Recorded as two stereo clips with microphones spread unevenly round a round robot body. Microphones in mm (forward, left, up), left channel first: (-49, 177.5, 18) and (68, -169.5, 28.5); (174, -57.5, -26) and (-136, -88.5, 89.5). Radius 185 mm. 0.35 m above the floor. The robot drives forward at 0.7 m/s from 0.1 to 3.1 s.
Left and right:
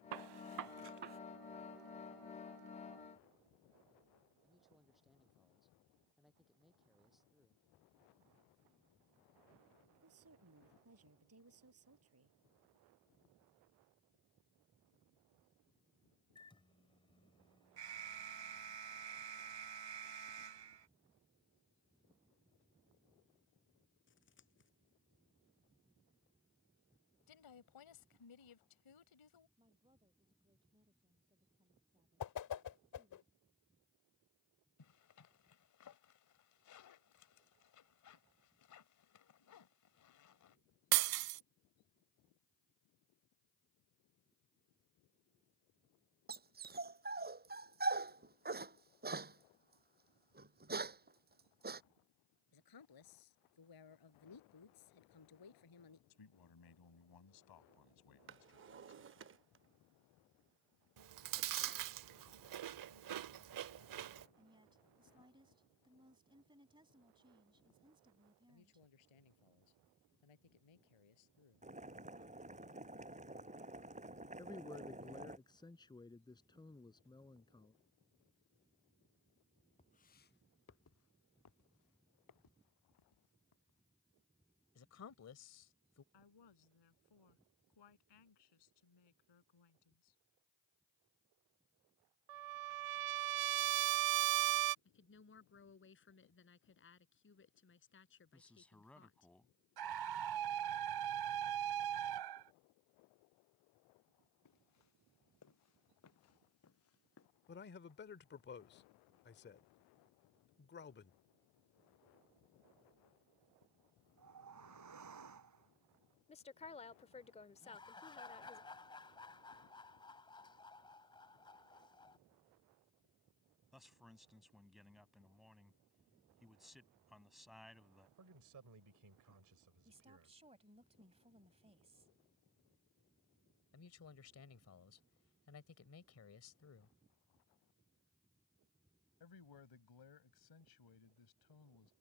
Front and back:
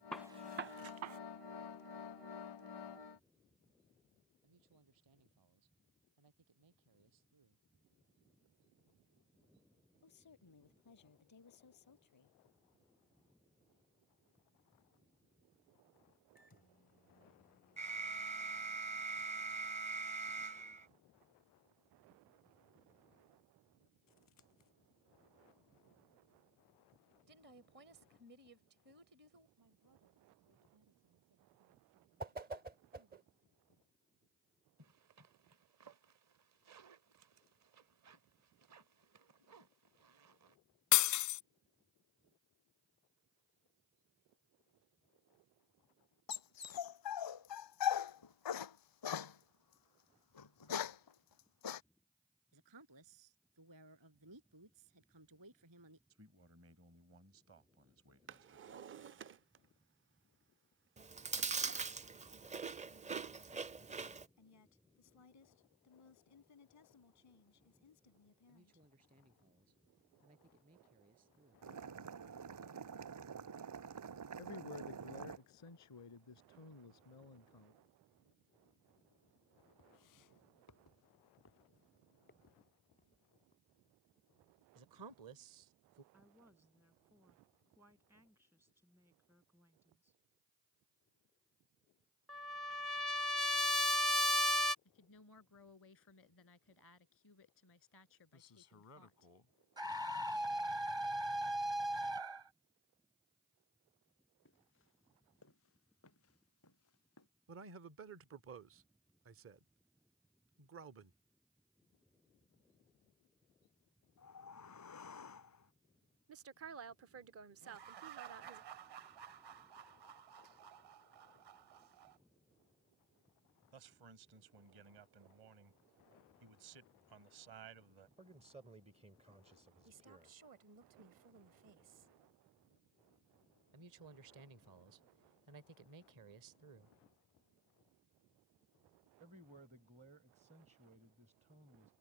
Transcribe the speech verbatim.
mutual understanding follows, and I think it may carry us through. How certain with pleasure the day was so sultry. Didn't I appoint us a committee of two to do the work? My brother His accomplice, the wearer of the meat boots, had come to wait for him on the... Sweetwater made only one stop on his way west. And yet, the slightest, the most infinitesimal change is instantly apparent. Mutual understanding follows, and I think it may carry us through. Everywhere the glare accentuated this toneless melancholy. His accomplice... The I was, therefore, quite anxious to make her acquaintance. I could no more grow away from it than I could add a cubit to my stature by taking thought. This is heretical. But I have a better to propose, I said. Graubin. Mister Carlyle preferred to go himself, and he held out his... Thus, for instance, when getting up in the morning, he would sit on the side of the... Morgan suddenly became conscious of his he appearance. He stopped short and looked me full in the face. A mutual understanding follows, and I think it may carry us through. Everywhere the glare accentuated this toneless...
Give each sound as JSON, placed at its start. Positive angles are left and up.
{"t": 0.1, "sound": "a gunshot", "azimuth_deg": -85}
{"t": 4.4, "sound": "a man speaking", "azimuth_deg": -160}
{"t": 10.0, "sound": "a woman speaking", "azimuth_deg": -20}
{"t": 16.4, "sound": "a microwave", "azimuth_deg": 35}
{"t": 17.8, "sound": "an alarm", "azimuth_deg": -100}
{"t": 24.1, "sound": "scissors", "azimuth_deg": 50}
{"t": 27.3, "sound": "a woman speaking", "azimuth_deg": 115}
{"t": 29.6, "sound": "a woman speaking", "azimuth_deg": -150}
{"t": 32.2, "sound": "a whoosh", "azimuth_deg": 110}
{"t": 34.8, "sound": "a zipper", "azimuth_deg": 135}
{"t": 40.9, "sound": "breaking glass", "azimuth_deg": -40}
{"t": 46.3, "sound": "a dog barking", "azimuth_deg": -5}
{"t": 52.5, "sound": "a woman speaking", "azimuth_deg": 140}
{"t": 56.1, "sound": "a man speaking", "azimuth_deg": 125}
{"t": 58.3, "sound": "a drawer", "azimuth_deg": -110}
{"t": 61.0, "sound": "chewing", "azimuth_deg": -90}
{"t": 64.4, "sound": "a woman speaking", "azimuth_deg": 5}
{"t": 68.5, "sound": "a man speaking", "azimuth_deg": 115}
{"t": 71.6, "sound": "boiling", "azimuth_deg": -145}
{"t": 74.4, "sound": "a man speaking", "azimuth_deg": 30}
{"t": 79.8, "sound": "footsteps", "azimuth_deg": 35}
{"t": 84.8, "sound": "a woman speaking", "azimuth_deg": 150}
{"t": 86.1, "sound": "a woman speaking", "azimuth_deg": 95}
{"t": 92.3, "sound": "a trumpet", "azimuth_deg": -80}
{"t": 94.8, "sound": "a woman speaking", "azimuth_deg": 50}
{"t": 98.3, "sound": "a man speaking", "azimuth_deg": 25}
{"t": 99.8, "sound": "a scream", "azimuth_deg": -85}
{"t": 104.5, "sound": "footsteps", "azimuth_deg": 65}
{"t": 107.5, "sound": "a man speaking", "azimuth_deg": 135}
{"t": 114.2, "sound": "a whoosh", "azimuth_deg": -25}
{"t": 116.3, "sound": "a woman speaking", "azimuth_deg": 150}
{"t": 117.6, "sound": "laughter", "azimuth_deg": -175}
{"t": 123.7, "sound": "a man speaking", "azimuth_deg": -160}
{"t": 128.2, "sound": "a man speaking", "azimuth_deg": -90}
{"t": 129.8, "sound": "a woman speaking", "azimuth_deg": -145}
{"t": 133.7, "sound": "a man speaking", "azimuth_deg": 145}
{"t": 139.2, "sound": "a man speaking", "azimuth_deg": 105}